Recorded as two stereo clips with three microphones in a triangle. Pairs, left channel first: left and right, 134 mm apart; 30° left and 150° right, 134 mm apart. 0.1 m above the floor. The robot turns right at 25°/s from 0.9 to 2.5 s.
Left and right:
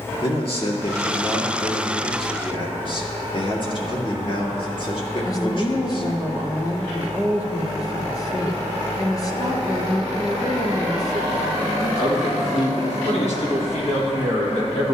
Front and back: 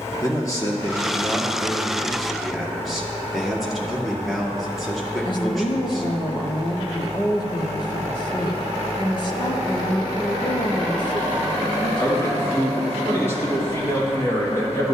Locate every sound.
0.2 s a man speaking: 80° left, 2.5 m; by 6.1 s 120° left, 2.5 m
5.2 s a woman speaking: 50° left, 1.4 m
12.0 s a man speaking: 95° left, 4 m